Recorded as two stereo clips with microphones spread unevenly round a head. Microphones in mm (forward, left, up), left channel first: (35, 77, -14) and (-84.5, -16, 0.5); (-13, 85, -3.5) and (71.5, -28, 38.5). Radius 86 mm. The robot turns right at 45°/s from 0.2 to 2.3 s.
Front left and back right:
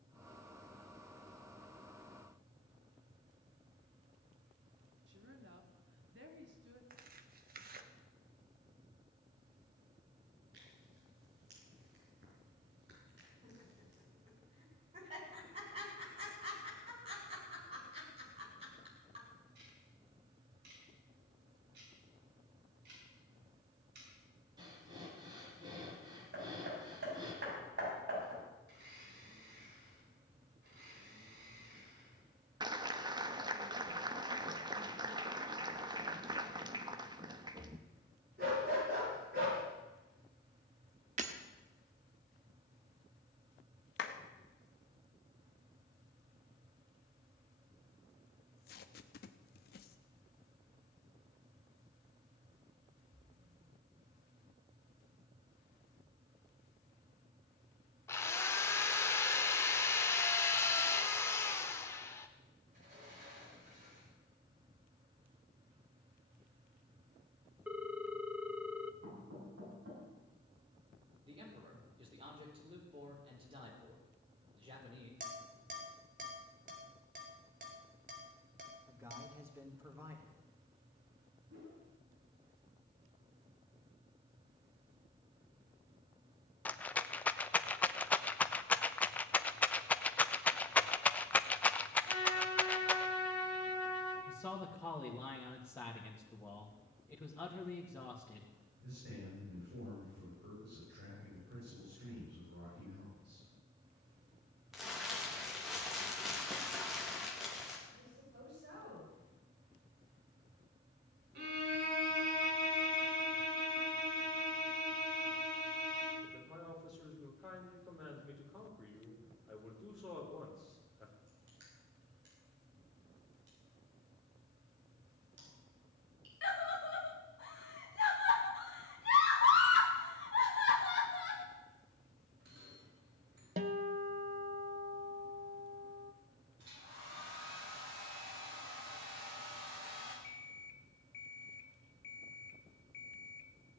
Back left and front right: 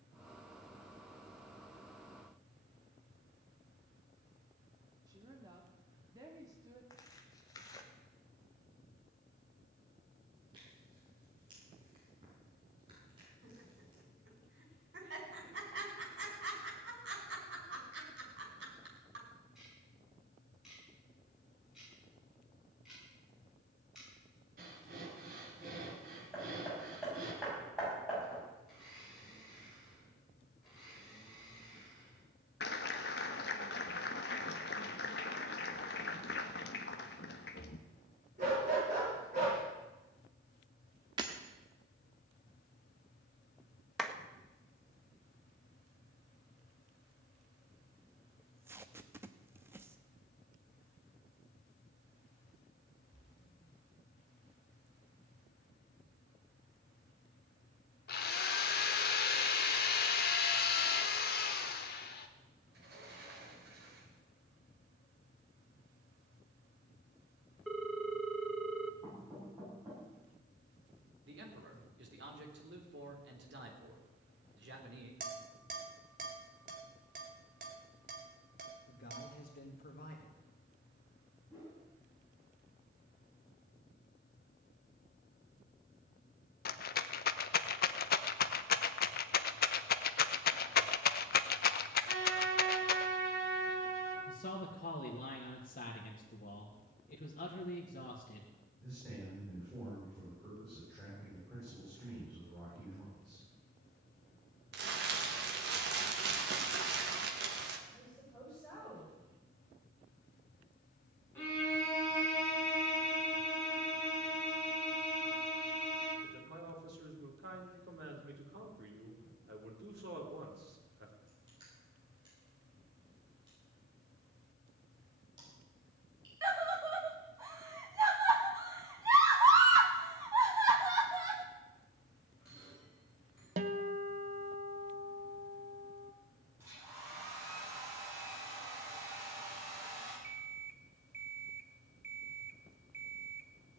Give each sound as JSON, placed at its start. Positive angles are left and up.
{"t": 5.1, "sound": "a woman speaking", "azimuth_deg": -125, "distance_m": 2.5}
{"t": 6.9, "sound": "tearing paper", "azimuth_deg": -165, "distance_m": 1.3}
{"t": 10.5, "sound": "tearing paper", "azimuth_deg": -115, "distance_m": 5.5}
{"t": 13.4, "sound": "laughter", "azimuth_deg": -80, "distance_m": 6.0}
{"t": 19.6, "sound": "ticking", "azimuth_deg": -140, "distance_m": 6.0}
{"t": 24.6, "sound": "breathing", "azimuth_deg": -75, "distance_m": 3.0}
{"t": 26.3, "sound": "hammering", "azimuth_deg": -140, "distance_m": 6.0}
{"t": 28.7, "sound": "a blender", "azimuth_deg": -145, "distance_m": 5.5}
{"t": 32.6, "sound": "a clap", "azimuth_deg": 155, "distance_m": 1.2}
{"t": 38.4, "sound": "a dog barking", "azimuth_deg": -105, "distance_m": 7.0}
{"t": 41.2, "sound": "breaking glass", "azimuth_deg": -105, "distance_m": 1.2}
{"t": 44.0, "sound": "a clap", "azimuth_deg": 35, "distance_m": 1.8}
{"t": 48.4, "sound": "tape being pulled", "azimuth_deg": 10, "distance_m": 1.0}
{"t": 53.1, "sound": "a splash", "azimuth_deg": -160, "distance_m": 3.5}
{"t": 58.1, "sound": "a drill", "azimuth_deg": 115, "distance_m": 1.5}
{"t": 62.7, "sound": "a sliding door", "azimuth_deg": -90, "distance_m": 3.5}
{"t": 67.7, "sound": "a ringtone", "azimuth_deg": -85, "distance_m": 0.7}
{"t": 69.0, "sound": "knocking", "azimuth_deg": -125, "distance_m": 9.5}
{"t": 71.2, "sound": "a man speaking", "azimuth_deg": -80, "distance_m": 3.5}
{"t": 75.2, "sound": "dishes clattering", "azimuth_deg": -95, "distance_m": 2.5}
{"t": 78.9, "sound": "a man speaking", "azimuth_deg": 145, "distance_m": 2.0}
{"t": 81.5, "sound": "a whoosh", "azimuth_deg": -140, "distance_m": 7.5}
{"t": 86.7, "sound": "a rattle", "azimuth_deg": 120, "distance_m": 0.8}
{"t": 92.1, "sound": "a trumpet", "azimuth_deg": -75, "distance_m": 4.0}
{"t": 94.3, "sound": "a man speaking", "azimuth_deg": 115, "distance_m": 2.0}
{"t": 98.8, "sound": "a man speaking", "azimuth_deg": -145, "distance_m": 7.5}
{"t": 104.7, "sound": "crumpling", "azimuth_deg": -50, "distance_m": 2.0}
{"t": 107.9, "sound": "a woman speaking", "azimuth_deg": -145, "distance_m": 8.0}
{"t": 111.3, "sound": "a violin", "azimuth_deg": -150, "distance_m": 4.5}
{"t": 116.2, "sound": "a man speaking", "azimuth_deg": -55, "distance_m": 3.0}
{"t": 121.3, "sound": "crushing", "azimuth_deg": -120, "distance_m": 5.5}
{"t": 126.4, "sound": "a scream", "azimuth_deg": 20, "distance_m": 1.2}
{"t": 132.2, "sound": "a bell", "azimuth_deg": -140, "distance_m": 7.0}
{"t": 133.6, "sound": "a guitar", "azimuth_deg": -100, "distance_m": 0.8}
{"t": 136.6, "sound": "a hair dryer", "azimuth_deg": -125, "distance_m": 7.5}
{"t": 140.2, "sound": "an alarm clock", "azimuth_deg": 15, "distance_m": 1.1}